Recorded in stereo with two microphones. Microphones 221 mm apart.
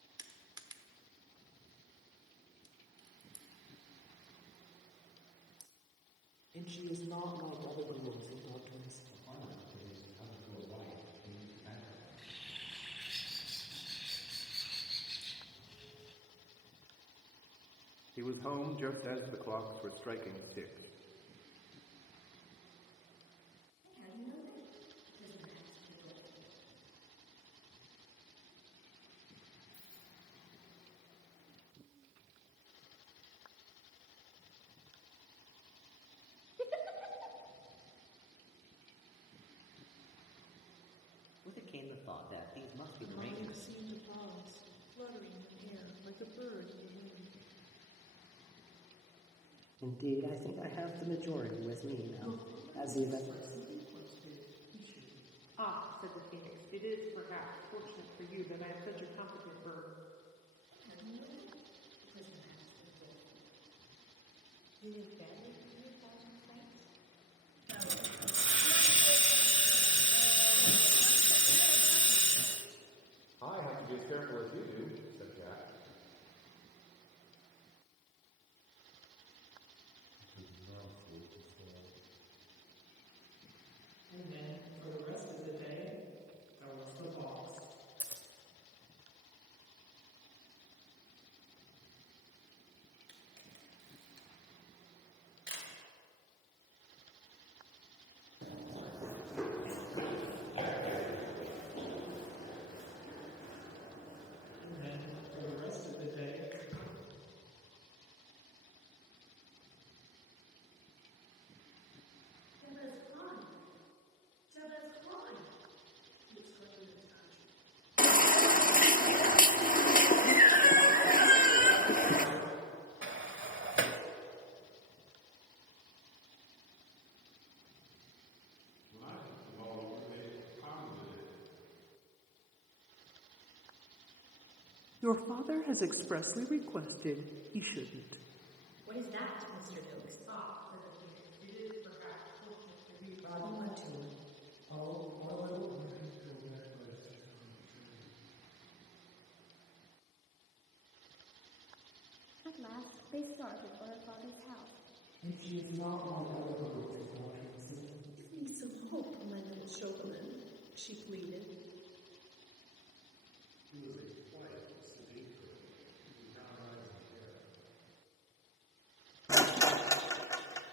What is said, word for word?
And she is not like other girls in darkness. He was home just as the clocks were striking six. How do you know that? Doesn't have to be good. With it came the thought that these must be the rings. I seemed to pause, fluttering in the air like a bird in the wind. Indeed, I think I have the majority with me now, as you've ever seen. Ah, said the phoenix, it is perhaps fortunate for you that I have such a competent bird. I have to be as careful as you do, said Jack. And then, for the rest of the day, there was the box. And then, for the rest of the day, Your father has expressly requested he shouldn't. What is that, Mister Ghost? Ah, said the phoenix, it is perhaps fortunate for you. I want to. Oh, well, I will go back by the second. At last, they started for her father's house. And she is not on the road to Washington. Give me some hope, my little chauvelin, she pleaded. He was a quiet, sedate girl. He was not rising there.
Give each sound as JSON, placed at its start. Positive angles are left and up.
{"t": 0.2, "sound": "crushing", "side_deg": -20, "distance_m": 0.9}
{"t": 6.5, "sound": "a woman speaking", "side_deg": 30, "distance_m": 1.4}
{"t": 9.1, "sound": "a man speaking", "side_deg": 20, "distance_m": 4.0}
{"t": 12.0, "sound": "a bird", "side_deg": 0, "distance_m": 0.6}
{"t": 18.2, "sound": "a man speaking", "side_deg": 10, "distance_m": 1.1}
{"t": 23.8, "sound": "a woman speaking", "side_deg": 65, "distance_m": 3.5}
{"t": 29.7, "sound": "keys jangling", "side_deg": 35, "distance_m": 6.0}
{"t": 36.6, "sound": "a giggle", "side_deg": -5, "distance_m": 1.2}
{"t": 41.5, "sound": "a man speaking", "side_deg": 30, "distance_m": 1.3}
{"t": 43.0, "sound": "a woman speaking", "side_deg": 55, "distance_m": 1.2}
{"t": 49.8, "sound": "a man speaking", "side_deg": 10, "distance_m": 1.2}
{"t": 52.2, "sound": "a woman speaking", "side_deg": -20, "distance_m": 2.5}
{"t": 55.6, "sound": "a woman speaking", "side_deg": 35, "distance_m": 1.1}
{"t": 60.7, "sound": "a woman speaking", "side_deg": -70, "distance_m": 2.5}
{"t": 64.8, "sound": "a woman speaking", "side_deg": 25, "distance_m": 2.0}
{"t": 67.7, "sound": "a hiss", "side_deg": -60, "distance_m": 0.6}
{"t": 73.4, "sound": "a man speaking", "side_deg": 25, "distance_m": 1.5}
{"t": 80.2, "sound": "a man speaking", "side_deg": -70, "distance_m": 1.9}
{"t": 84.1, "sound": "a woman speaking", "side_deg": 80, "distance_m": 6.0}
{"t": 88.0, "sound": "scissors", "side_deg": -10, "distance_m": 1.2}
{"t": 93.1, "sound": "a camera shutter", "side_deg": -55, "distance_m": 2.5}
{"t": 98.4, "sound": "running footsteps", "side_deg": -55, "distance_m": 1.1}
{"t": 104.6, "sound": "a woman speaking", "side_deg": 80, "distance_m": 7.0}
{"t": 106.5, "sound": "a splash", "side_deg": 80, "distance_m": 5.0}
{"t": 112.6, "sound": "a woman speaking", "side_deg": 75, "distance_m": 4.0}
{"t": 118.0, "sound": "a baby crying", "side_deg": 40, "distance_m": 0.7}
{"t": 123.0, "sound": "a sliding door", "side_deg": -60, "distance_m": 0.7}
{"t": 128.9, "sound": "a man speaking", "side_deg": 35, "distance_m": 5.5}
{"t": 135.0, "sound": "a woman speaking", "side_deg": -10, "distance_m": 0.7}
{"t": 138.9, "sound": "a woman speaking", "side_deg": -55, "distance_m": 2.5}
{"t": 140.3, "sound": "a woman speaking", "side_deg": 65, "distance_m": 2.5}
{"t": 143.2, "sound": "a woman speaking", "side_deg": 65, "distance_m": 3.5}
{"t": 145.7, "sound": "a man speaking", "side_deg": 65, "distance_m": 3.5}
{"t": 152.4, "sound": "a woman speaking", "side_deg": 10, "distance_m": 1.1}
{"t": 155.2, "sound": "a woman speaking", "side_deg": 45, "distance_m": 3.0}
{"t": 158.2, "sound": "a woman speaking", "side_deg": -50, "distance_m": 1.8}
{"t": 163.7, "sound": "a man speaking", "side_deg": -40, "distance_m": 3.0}
{"t": 169.3, "sound": "a rattle", "side_deg": 15, "distance_m": 0.8}